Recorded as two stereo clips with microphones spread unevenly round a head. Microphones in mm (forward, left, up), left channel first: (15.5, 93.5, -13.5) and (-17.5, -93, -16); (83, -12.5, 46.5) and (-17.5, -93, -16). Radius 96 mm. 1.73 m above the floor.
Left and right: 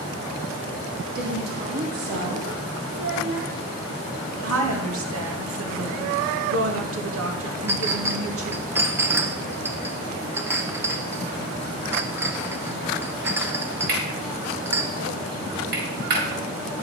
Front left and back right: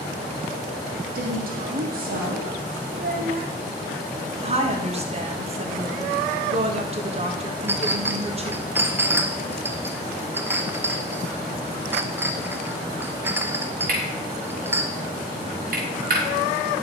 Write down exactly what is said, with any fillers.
Didn't think so. I understand, said Mildred, going up to the doctor and giving him the tube.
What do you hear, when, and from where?
1.1 s a woman speaking: 135° right, 3 m
2.9 s a child speaking: 120° right, 4 m
4.4 s a woman speaking: 100° right, 2 m
7.7 s a clink: 35° right, 0.8 m
13.9 s cutlery clinking: 135° right, 5 m